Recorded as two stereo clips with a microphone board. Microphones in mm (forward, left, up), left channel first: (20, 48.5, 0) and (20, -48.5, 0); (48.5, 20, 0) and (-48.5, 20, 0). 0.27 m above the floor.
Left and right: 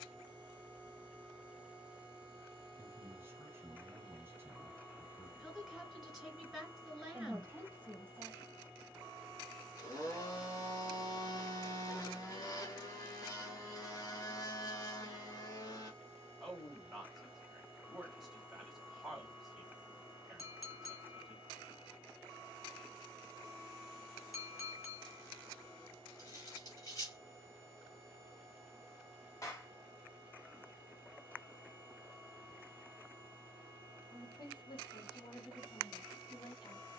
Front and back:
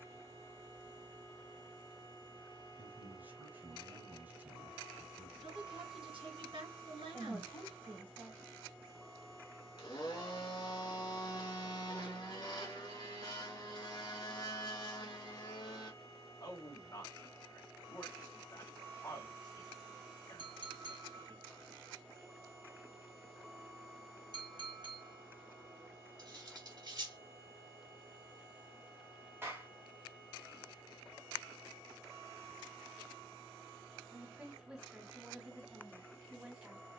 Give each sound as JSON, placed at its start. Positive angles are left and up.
{"t": 2.8, "sound": "a man speaking", "azimuth_deg": -130, "distance_m": 1.0}
{"t": 5.4, "sound": "a woman speaking", "azimuth_deg": 175, "distance_m": 2.0}
{"t": 7.1, "sound": "a woman speaking", "azimuth_deg": -50, "distance_m": 1.3}
{"t": 9.8, "sound": "a blender", "azimuth_deg": 35, "distance_m": 1.5}
{"t": 16.4, "sound": "a man speaking", "azimuth_deg": -5, "distance_m": 1.7}
{"t": 20.4, "sound": "a clink", "azimuth_deg": -175, "distance_m": 1.3}
{"t": 26.2, "sound": "cutlery clinking", "azimuth_deg": 140, "distance_m": 2.5}
{"t": 29.4, "sound": "a clap", "azimuth_deg": 125, "distance_m": 1.7}
{"t": 34.1, "sound": "a woman speaking", "azimuth_deg": 100, "distance_m": 1.5}